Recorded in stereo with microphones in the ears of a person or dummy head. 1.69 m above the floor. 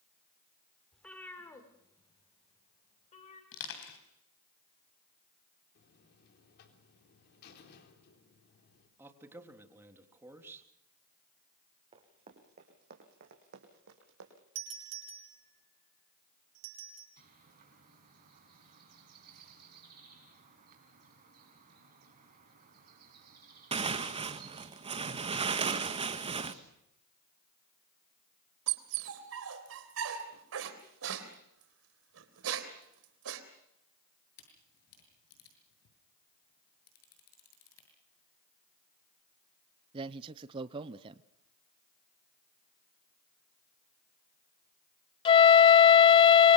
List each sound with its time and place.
0.9 s a cat meowing: 5° left (ahead or behind), 3 m; by 3.4 s 45° left (ahead or behind), 5 m
3.5 s crushing: 70° left (ahead or behind), 4.5 m
5.8 s a buzzer: 55° left (ahead or behind), 4 m
9.0 s a man speaking: 10° right (ahead or behind), 3.5 m
11.9 s running footsteps: 30° right (ahead or behind), 4.5 m; by 14.4 s 70° right (ahead or behind), 5.5 m
14.6 s a doorbell: 75° right (ahead or behind), 7 m
17.2 s a bird: 45° right (ahead or behind), 5.5 m
23.7 s tearing paper: 30° right (ahead or behind), 1.7 m
28.7 s a dog barking: 70° right (ahead or behind), 3.5 m
34.4 s a camera shutter: 80° left, 7 m
39.9 s a man speaking: 25° right (ahead or behind), 1.0 m
45.2 s a flute: 30° left (ahead or behind), 0.5 m